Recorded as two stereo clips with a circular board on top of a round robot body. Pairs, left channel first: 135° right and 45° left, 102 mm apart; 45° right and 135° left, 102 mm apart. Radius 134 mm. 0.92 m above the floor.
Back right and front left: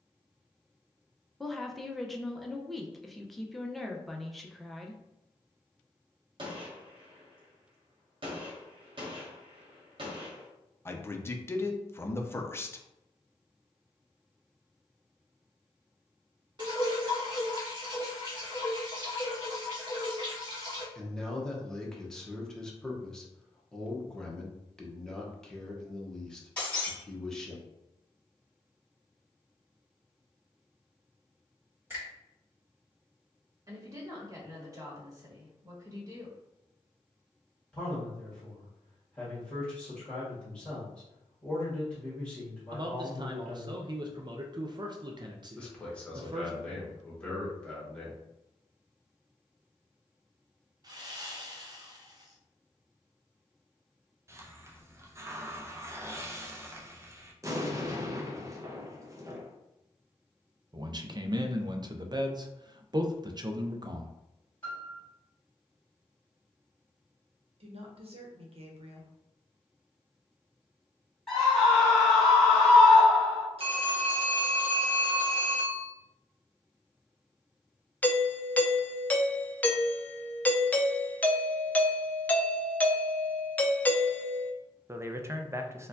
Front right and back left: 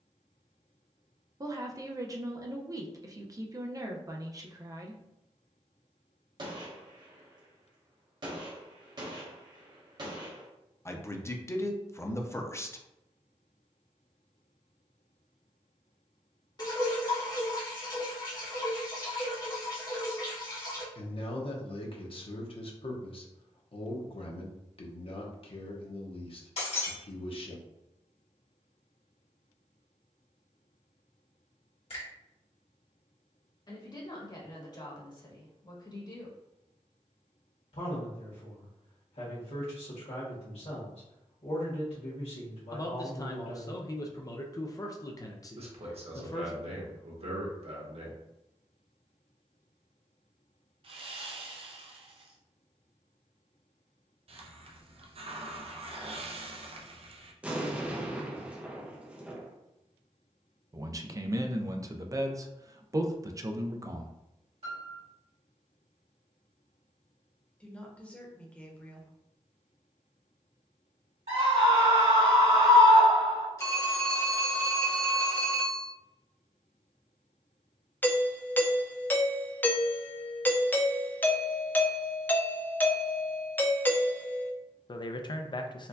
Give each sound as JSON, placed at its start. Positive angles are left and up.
{"t": 1.4, "sound": "a woman speaking", "azimuth_deg": 135, "distance_m": 0.7}
{"t": 6.4, "sound": "a gunshot", "azimuth_deg": 90, "distance_m": 1.2}
{"t": 10.8, "sound": "a man speaking", "azimuth_deg": -85, "distance_m": 0.6}
{"t": 16.6, "sound": "dripping", "azimuth_deg": 0, "distance_m": 1.7}
{"t": 20.9, "sound": "a man speaking", "azimuth_deg": -50, "distance_m": 0.9}
{"t": 26.6, "sound": "breaking glass", "azimuth_deg": -60, "distance_m": 1.8}
{"t": 31.9, "sound": "a finger snap", "azimuth_deg": -25, "distance_m": 1.7}
{"t": 33.7, "sound": "a woman speaking", "azimuth_deg": -5, "distance_m": 1.7}
{"t": 37.7, "sound": "a man speaking", "azimuth_deg": -55, "distance_m": 1.5}
{"t": 42.7, "sound": "a man speaking", "azimuth_deg": 5, "distance_m": 0.5}
{"t": 45.5, "sound": "a man speaking", "azimuth_deg": 145, "distance_m": 1.3}
{"t": 50.8, "sound": "sawing", "azimuth_deg": 100, "distance_m": 0.5}
{"t": 54.3, "sound": "a hiss", "azimuth_deg": 110, "distance_m": 0.6}
{"t": 57.4, "sound": "an explosion", "azimuth_deg": 65, "distance_m": 0.8}
{"t": 60.7, "sound": "a man speaking", "azimuth_deg": 85, "distance_m": 0.6}
{"t": 64.6, "sound": "a piano", "azimuth_deg": 155, "distance_m": 1.9}
{"t": 67.6, "sound": "a woman speaking", "azimuth_deg": 30, "distance_m": 1.0}
{"t": 71.3, "sound": "a scream", "azimuth_deg": 140, "distance_m": 1.9}
{"t": 73.6, "sound": "a phone ringing", "azimuth_deg": 15, "distance_m": 1.2}
{"t": 78.0, "sound": "a doorbell", "azimuth_deg": -85, "distance_m": 0.6}
{"t": 84.9, "sound": "a man speaking", "azimuth_deg": -15, "distance_m": 0.5}